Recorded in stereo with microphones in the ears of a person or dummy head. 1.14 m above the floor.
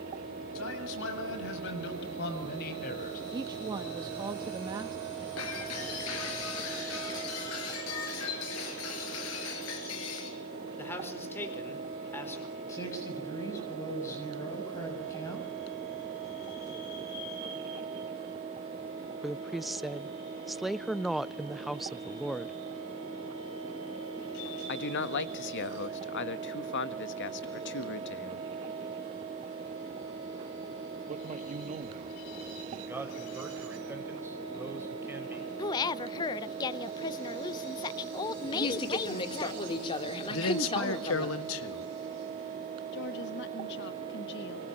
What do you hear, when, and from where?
0.6 s a man speaking: 80° left, 6.5 m; by 3.2 s 45° left (ahead or behind), 6.5 m
3.3 s a woman speaking: 25° right (ahead or behind), 1.7 m
5.4 s breaking glass: 80° left, 4.5 m
10.8 s a man speaking: 10° left (ahead or behind), 4.5 m
12.7 s a man speaking: 15° left (ahead or behind), 6 m
19.2 s a woman speaking: 5° left (ahead or behind), 0.5 m
24.7 s a man speaking: 60° left (ahead or behind), 1.3 m
31.1 s a man speaking: 40° right (ahead or behind), 1.6 m
32.9 s a man speaking: 10° right (ahead or behind), 6 m
35.6 s a woman speaking: 25° left (ahead or behind), 0.7 m
38.5 s a woman speaking: 30° left (ahead or behind), 3.5 m
40.3 s a man speaking: 75° left (ahead or behind), 1.8 m
42.9 s a woman speaking: 65° left (ahead or behind), 1.8 m